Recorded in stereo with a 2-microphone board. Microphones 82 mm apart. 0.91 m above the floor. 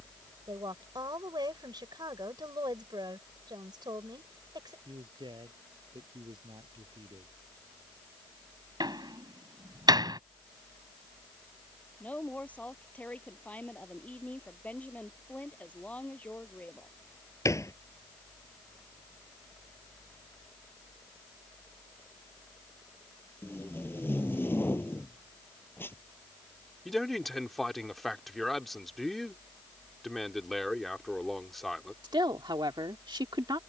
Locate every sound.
0.5 s a woman speaking: 70° right (ahead or behind)
4.8 s a man speaking: 85° right
8.8 s a door slam: 65° right (ahead or behind)
12.0 s a woman speaking: 20° left (ahead or behind)
17.4 s a thud: 40° left (ahead or behind)
23.4 s tape being pulled: 30° left (ahead or behind)
26.9 s a man speaking: centre (ahead or behind)
32.0 s a woman speaking: 80° right